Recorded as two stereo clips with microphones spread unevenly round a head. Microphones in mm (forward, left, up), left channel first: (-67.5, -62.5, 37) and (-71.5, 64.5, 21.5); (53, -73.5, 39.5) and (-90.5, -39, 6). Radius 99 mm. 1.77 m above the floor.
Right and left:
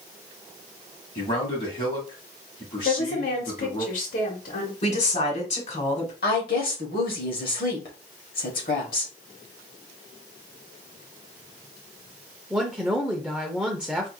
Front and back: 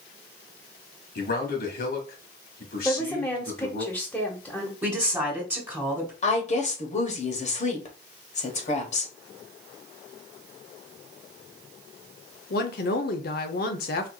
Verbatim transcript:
He rounded a hillock. He perceived there was a man's picture stamped on. We decided to call the... I guess the woozy is asleep, said Scraps. One can only die once after.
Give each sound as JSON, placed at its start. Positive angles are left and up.
{"t": 1.1, "sound": "a man speaking", "azimuth_deg": -25, "distance_m": 1.6}
{"t": 2.9, "sound": "a woman speaking", "azimuth_deg": -95, "distance_m": 1.1}
{"t": 4.8, "sound": "a woman speaking", "azimuth_deg": -115, "distance_m": 1.6}
{"t": 6.2, "sound": "a woman speaking", "azimuth_deg": -50, "distance_m": 1.2}
{"t": 12.5, "sound": "a woman speaking", "azimuth_deg": 5, "distance_m": 0.5}